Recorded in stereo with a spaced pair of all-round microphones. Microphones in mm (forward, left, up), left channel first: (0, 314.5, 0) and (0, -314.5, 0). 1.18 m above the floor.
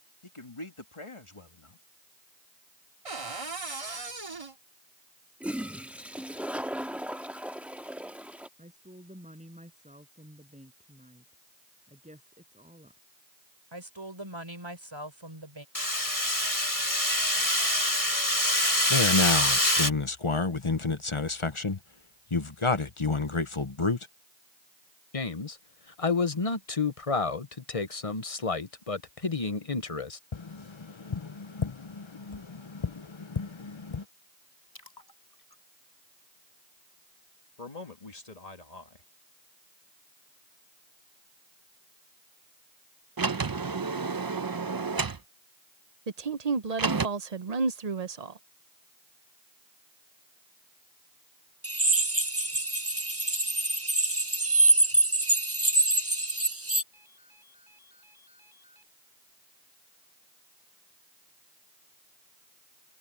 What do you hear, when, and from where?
0.2 s a man speaking: 50° left (ahead or behind)
3.0 s a cupboard door: 60° right (ahead or behind)
5.4 s a toilet flushing: centre (ahead or behind)
8.6 s a woman speaking: 10° right (ahead or behind)
13.7 s a woman speaking: 45° right (ahead or behind)
15.8 s hammering: 65° left (ahead or behind)
18.9 s a man speaking: 50° left (ahead or behind)
25.1 s a man speaking: 60° left (ahead or behind)
30.3 s tapping: 50° left (ahead or behind)
34.8 s a splash: 35° left (ahead or behind)
37.6 s a man speaking: 85° left
43.2 s a sliding door: 35° right (ahead or behind)
46.1 s a woman speaking: 80° right
51.6 s a drill: 20° right (ahead or behind)
56.9 s a ringtone: 35° left (ahead or behind)